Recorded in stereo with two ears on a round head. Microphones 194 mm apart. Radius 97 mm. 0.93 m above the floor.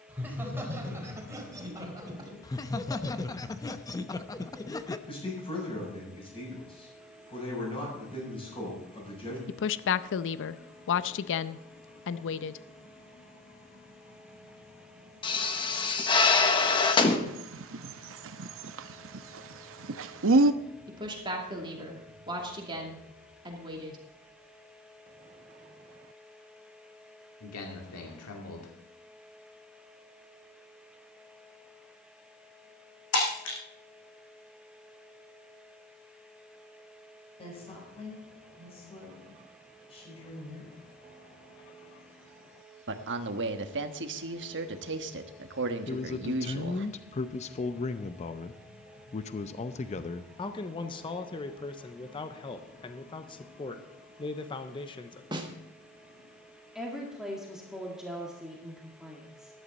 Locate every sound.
0.1 s laughter: 10° right (ahead or behind), 3.5 m; by 2.3 s 20° right (ahead or behind), 5 m
2.4 s laughter: 15° left (ahead or behind), 0.8 m
5.1 s a man speaking: 25° left (ahead or behind), 7.5 m
9.5 s a woman speaking: 60° left (ahead or behind), 0.6 m
15.2 s a pop: 20° left (ahead or behind), 1.3 m
17.3 s a bird: 65° right (ahead or behind), 0.6 m
20.9 s a woman speaking: 20° right (ahead or behind), 2.5 m
27.4 s a man speaking: 75° left (ahead or behind), 2 m
33.1 s breaking glass: 65° left (ahead or behind), 4 m
37.4 s a woman speaking: 25° left (ahead or behind), 4.5 m
42.9 s a man speaking: 60° right (ahead or behind), 1.2 m
45.9 s a man speaking: 30° left (ahead or behind), 0.6 m
50.4 s a man speaking: 20° left (ahead or behind), 0.9 m
55.3 s a snare drum: 20° right (ahead or behind), 1.3 m
56.8 s a woman speaking: 5° right (ahead or behind), 1.9 m